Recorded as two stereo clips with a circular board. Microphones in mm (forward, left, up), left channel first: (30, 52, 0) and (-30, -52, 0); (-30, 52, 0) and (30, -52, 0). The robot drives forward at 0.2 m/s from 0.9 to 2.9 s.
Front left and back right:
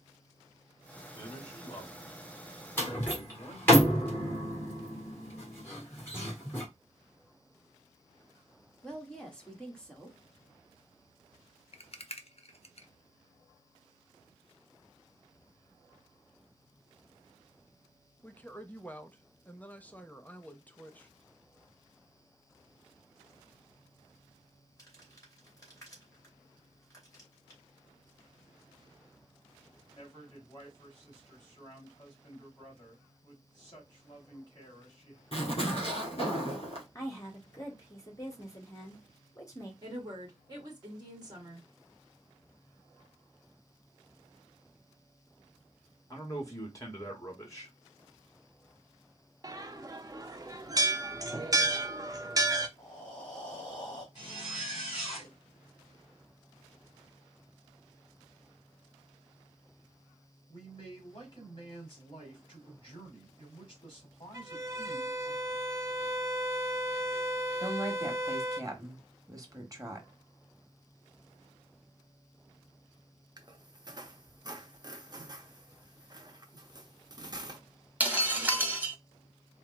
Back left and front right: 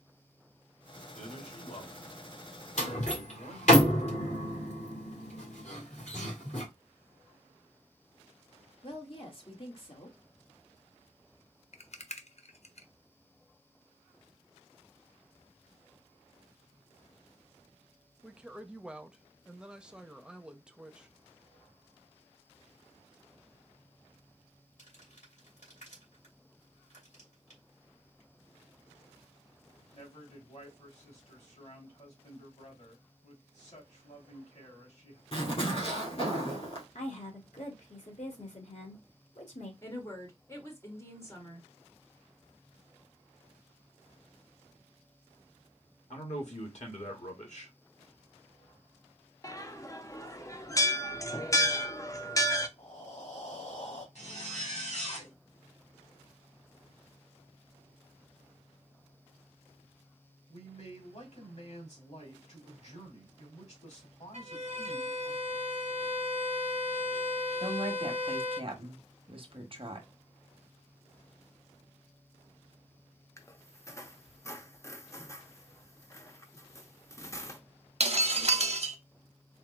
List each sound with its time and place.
1.1 s a man speaking: 115° left, 2.5 m; by 3.8 s 125° left, 2.5 m
2.8 s a door slam: 130° left, 1.8 m
8.8 s a woman speaking: 140° left, 1.3 m
11.7 s a rattle: 95° left, 0.6 m
18.2 s a woman speaking: 10° left, 0.6 m
24.8 s crumpling: 120° left, 2.5 m
29.9 s a man speaking: 110° left, 2.5 m
35.3 s a zipper: 90° left, 2 m
37.0 s a woman speaking: 120° left, 1.6 m
39.8 s a woman speaking: 175° right, 1.2 m
46.1 s a man speaking: 120° left, 1.3 m
49.4 s a bell: straight behind, 0.5 m
52.8 s breathing: 110° left, 2.5 m
54.1 s a zipper: 110° left, 3 m
60.5 s a man speaking: 105° left, 2 m
64.3 s a violin: 60° right, 0.7 m
67.6 s a woman speaking: 70° right, 1.0 m
73.4 s a squeak: 175° right, 0.7 m
78.0 s breaking glass: 45° right, 0.6 m